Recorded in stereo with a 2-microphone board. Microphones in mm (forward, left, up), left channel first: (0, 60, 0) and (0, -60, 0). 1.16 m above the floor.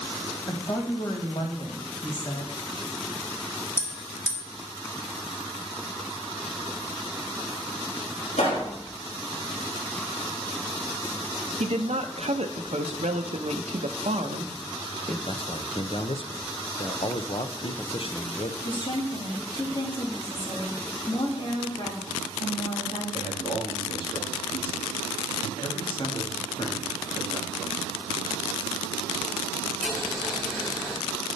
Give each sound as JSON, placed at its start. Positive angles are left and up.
{"t": 0.5, "sound": "a woman speaking", "side_deg": 45, "distance_m": 1.5}
{"t": 3.8, "sound": "a bell", "side_deg": 20, "distance_m": 1.2}
{"t": 8.4, "sound": "a pop", "side_deg": 75, "distance_m": 2.0}
{"t": 11.6, "sound": "a woman speaking", "side_deg": -75, "distance_m": 0.6}
{"t": 15.3, "sound": "a man speaking", "side_deg": 55, "distance_m": 0.5}
{"t": 18.6, "sound": "a woman speaking", "side_deg": 45, "distance_m": 2.0}
{"t": 23.1, "sound": "a man speaking", "side_deg": 50, "distance_m": 1.7}
{"t": 29.8, "sound": "boiling", "side_deg": 0, "distance_m": 3.5}